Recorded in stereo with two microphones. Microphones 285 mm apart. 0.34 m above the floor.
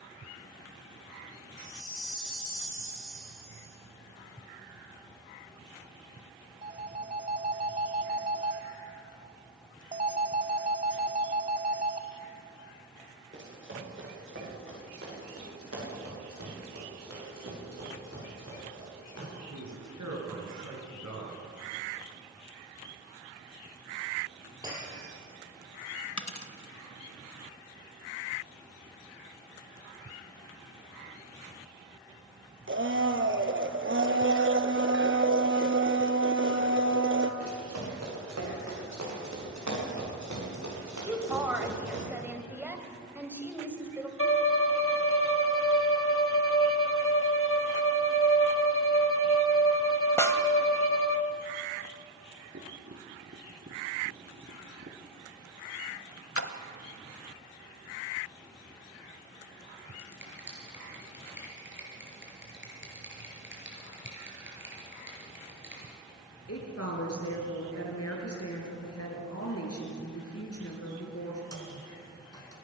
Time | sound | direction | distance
1.6 | a chime | 30° left (ahead or behind) | 9.5 m
6.6 | a phone ringing | 30° right (ahead or behind) | 1.3 m
13.3 | running footsteps | 40° right (ahead or behind) | 8 m
19.5 | a man speaking | 75° right (ahead or behind) | 5.5 m
24.6 | breaking glass | 15° right (ahead or behind) | 7 m
26.2 | a dropped coin | 75° left (ahead or behind) | 1.3 m
32.7 | a blender | 45° right (ahead or behind) | 1.4 m
37.4 | running footsteps | 60° right (ahead or behind) | 9 m
41.0 | a woman speaking | 5° right (ahead or behind) | 1.9 m
44.2 | a violin | 50° left (ahead or behind) | 1.4 m
50.2 | a snare drum | 10° left (ahead or behind) | 1.2 m
52.5 | tapping | 45° right (ahead or behind) | 3 m
56.4 | a splash | 50° left (ahead or behind) | 1.1 m
60.0 | a finger snap | 40° right (ahead or behind) | 6 m
66.5 | a woman speaking | 55° left (ahead or behind) | 5 m
71.5 | a microwave | 15° left (ahead or behind) | 4 m